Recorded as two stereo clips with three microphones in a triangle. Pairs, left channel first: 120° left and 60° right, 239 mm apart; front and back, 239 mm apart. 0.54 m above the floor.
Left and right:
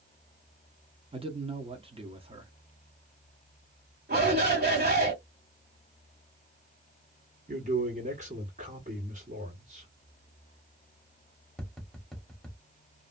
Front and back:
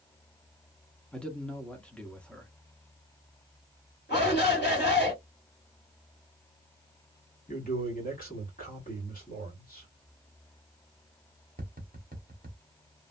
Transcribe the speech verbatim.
I didn't know what to do with her. You're doing an excellent copy, Miss Lawrence.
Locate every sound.
1.1 s a man speaking: 80° right, 0.7 m
4.1 s a shout: 30° right, 1.9 m
7.5 s a man speaking: 25° right, 1.6 m
11.6 s tapping: 155° right, 0.8 m